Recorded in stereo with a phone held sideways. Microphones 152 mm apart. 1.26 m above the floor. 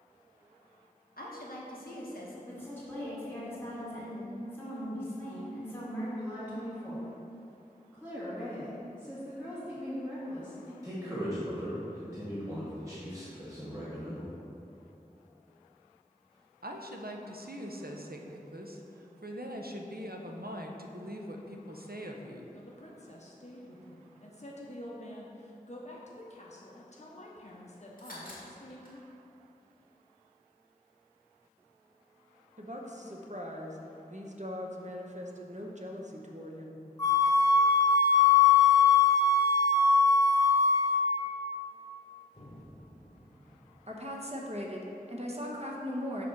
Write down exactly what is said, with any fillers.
I should like to see this. With such blades ere this battle's ended, someone will be slain, and so murdered. five twenty-four. Clara read it. Says the girls think me reckless. Take courage, brother, continued one of the chiefs as a Ragueneau. I should like to see you, says Saint Nicholas, for then I should be of a mind to believe what people say of you. But the princess stayed with him, and said to the old man, go back to the castle and tell my parents that I sleep. To Buck's surprise, these dogs manifested no jealousy toward him. Our paths separated, and I saw Kraft no more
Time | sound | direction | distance
1.2 | a woman speaking | 75° left (ahead or behind) | 1.3 m
2.5 | a woman speaking | 15° left (ahead or behind) | 2.5 m
6.2 | a woman speaking | 5° right (ahead or behind) | 1.7 m
10.8 | a man speaking | 20° right (ahead or behind) | 1.4 m
16.6 | a woman speaking | 85° right | 0.6 m
22.5 | a woman speaking | 50° left (ahead or behind) | 0.8 m
28.0 | a crack | 65° left (ahead or behind) | 2 m
32.6 | a woman speaking | 50° right (ahead or behind) | 0.7 m
37.0 | a flute | 20° left (ahead or behind) | 0.7 m
42.3 | an explosion | 40° left (ahead or behind) | 1.4 m
43.9 | a woman speaking | 45° right (ahead or behind) | 0.7 m